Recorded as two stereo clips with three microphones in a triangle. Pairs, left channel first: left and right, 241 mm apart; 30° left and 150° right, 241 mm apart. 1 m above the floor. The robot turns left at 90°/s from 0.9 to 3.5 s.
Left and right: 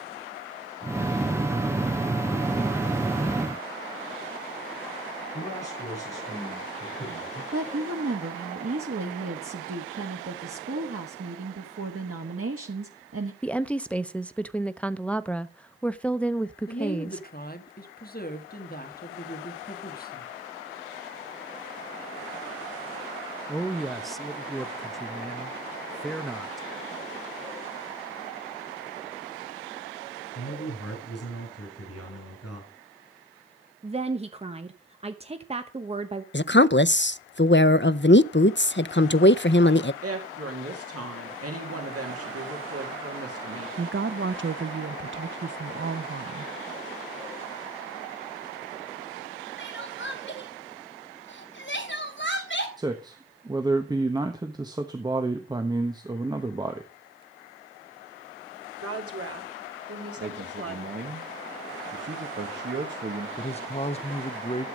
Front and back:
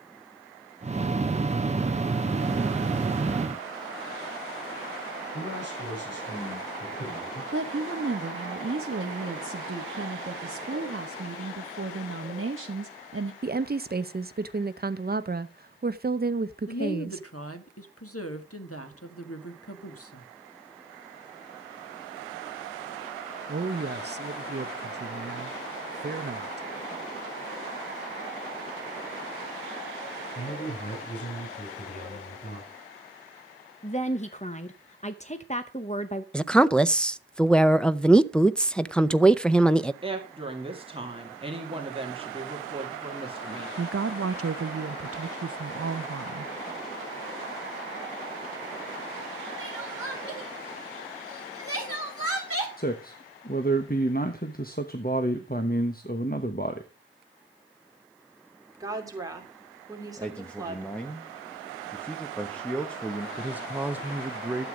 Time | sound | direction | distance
5.3 | a man speaking | 30° left | 7.5 m
7.5 | a woman speaking | 115° right | 1.3 m
13.4 | a woman speaking | 175° left | 0.7 m
16.7 | a woman speaking | 40° left | 1.7 m
23.5 | a man speaking | straight behind | 0.6 m
30.4 | a man speaking | 80° left | 8 m
33.8 | a woman speaking | 30° right | 0.8 m
36.3 | a woman speaking | 115° left | 0.5 m
40.0 | a woman speaking | 85° right | 2.5 m
43.8 | a woman speaking | 130° right | 0.6 m
49.6 | crying | 50° left | 3 m
52.8 | a man speaking | 20° right | 1.1 m
58.8 | a woman speaking | 75° right | 3 m
60.2 | a man speaking | 55° right | 1.4 m
63.4 | a man speaking | 130° left | 0.8 m